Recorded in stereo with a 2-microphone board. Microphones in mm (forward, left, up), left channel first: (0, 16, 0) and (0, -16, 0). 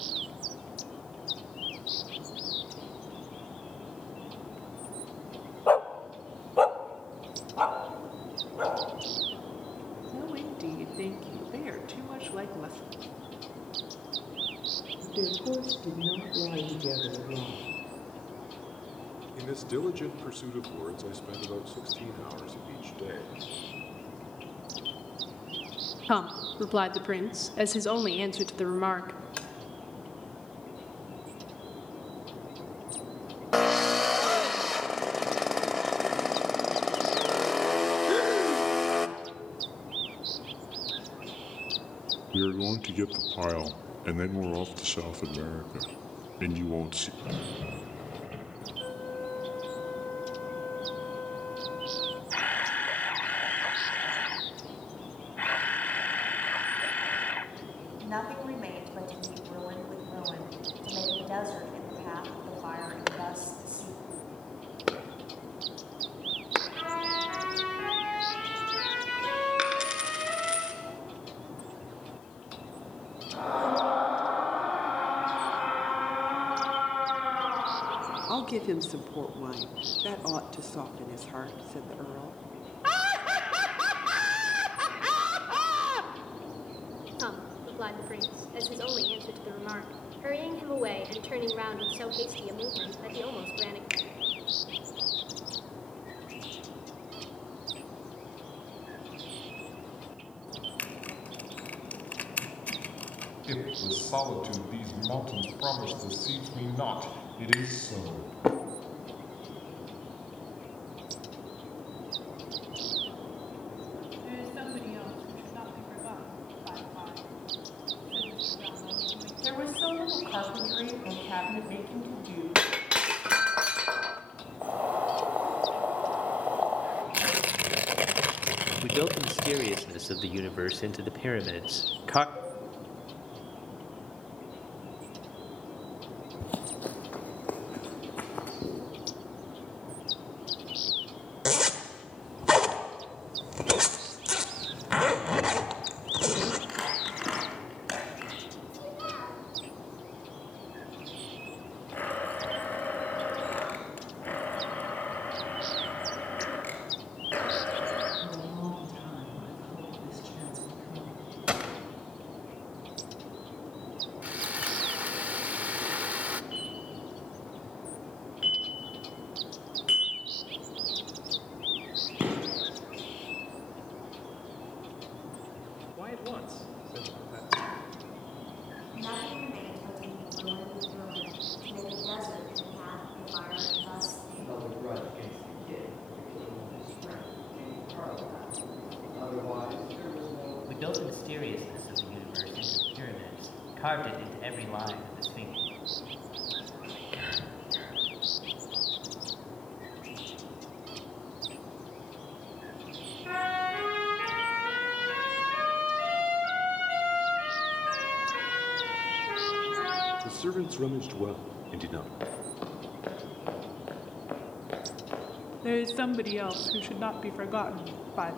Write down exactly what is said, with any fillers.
No, indeed, thank you. They are too much like lessons. Their course did not lie together long. In this diligent pursuit of words, I spent about sixteen hours of each day. Come, replied the prince, as his only answer to the remark. We are going to get the pile, and then we're off to South America, and you won't see. Nothing remained but to meet ruin with ruin, to make a desert in the path of the fire, and thus the sea. I'll give him some port wine. That ought to soften his heart, said the Earl. Come, replied the prince, as his only answer to the remark, hurrying him away and turning round with so hasty a movement that he almost ran again. If the solitude these mountains promise deceives me not, it is so. There is somebody else who should not be forgotten, by the There was so little carpentry and cabinet making to do. We built the mysteriousness of the universe into the pyramids. Car- carved it into every line of the Sphinx. The servants rummaged well and did not. There is somebody else who should not be forgotten by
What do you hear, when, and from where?
5.7 s a dog barking: 70° left (ahead or behind), 0.8 m; by 8.8 s 40° right (ahead or behind), 3 m
10.1 s a woman speaking: 40° right (ahead or behind), 1.4 m
15.0 s a woman speaking: 45° left (ahead or behind), 1.7 m
19.4 s a man speaking: 15° left (ahead or behind), 1.6 m
26.1 s a woman speaking: 5° left (ahead or behind), 0.9 m
29.4 s tapping: 35° left (ahead or behind), 1.3 m
33.5 s a drill: 5° right (ahead or behind), 1.3 m
38.1 s breathing: 25° right (ahead or behind), 0.8 m
42.3 s a man speaking: 20° right (ahead or behind), 0.6 m
47.2 s a crack: 40° right (ahead or behind), 2.5 m
48.8 s a flute: 70° left (ahead or behind), 1.0 m
52.3 s a camera shutter: 65° left (ahead or behind), 0.5 m
58.0 s a woman speaking: 40° right (ahead or behind), 3.5 m
63.1 s a clap: 15° right (ahead or behind), 1.0 m
66.8 s a trumpet: 15° right (ahead or behind), 6.5 m
69.6 s a dropped coin: 30° right (ahead or behind), 2.5 m
73.3 s a scream: 5° left (ahead or behind), 9 m
78.3 s a woman speaking: 20° left (ahead or behind), 1.1 m
82.8 s laughter: 30° right (ahead or behind), 1.5 m
87.2 s a woman speaking: 50° right (ahead or behind), 1.7 m
93.9 s a finger snap: 25° right (ahead or behind), 0.9 m
100.8 s typing on a keyboard: 60° left (ahead or behind), 0.8 m
103.5 s a man speaking: 45° left (ahead or behind), 3 m
107.5 s tapping: 10° left (ahead or behind), 1.4 m
114.2 s a woman speaking: 50° right (ahead or behind), 3 m
119.4 s a woman speaking: 75° left (ahead or behind), 3.5 m
122.5 s breaking glass: 35° right (ahead or behind), 0.9 m
124.6 s boiling: 60° right (ahead or behind), 2.5 m
127.1 s tearing paper: 70° right (ahead or behind), 0.6 m
128.8 s a man speaking: 10° right (ahead or behind), 0.7 m
132.3 s a cowbell: 70° right (ahead or behind), 5.5 m
136.4 s running footsteps: 60° left (ahead or behind), 0.9 m; by 138.5 s 70° left (ahead or behind), 3 m
138.6 s writing: 50° left (ahead or behind), 4 m
141.4 s a zipper: 20° right (ahead or behind), 1.4 m
146.7 s crumpling: 5° right (ahead or behind), 5.5 m
148.7 s a child speaking: 70° left (ahead or behind), 4 m
151.9 s a blender: 85° left, 2.5 m
158.2 s a woman speaking: 5° left (ahead or behind), 6.5 m
161.5 s a gunshot: 35° right (ahead or behind), 2 m
164.2 s sawing: 60° right (ahead or behind), 0.7 m
166.5 s a bell: 30° right (ahead or behind), 8.5 m
172.2 s a gunshot: 75° right (ahead or behind), 5.5 m
176.0 s a man speaking: 25° left (ahead or behind), 1.3 m
177.5 s chopping: 30° left (ahead or behind), 2.5 m
178.9 s a woman speaking: 15° right (ahead or behind), 5.5 m
184.3 s a man speaking: 35° right (ahead or behind), 9 m
190.7 s a man speaking: 55° left (ahead or behind), 3 m
196.8 s whispering: 55° right (ahead or behind), 2.5 m
203.2 s a trumpet: 85° right, 9.5 m
210.2 s a man speaking: 40° right (ahead or behind), 1.2 m
212.2 s footsteps: 35° left (ahead or behind), 4 m; by 215.5 s 80° left, 4 m
215.6 s a woman speaking: 25° left (ahead or behind), 0.8 m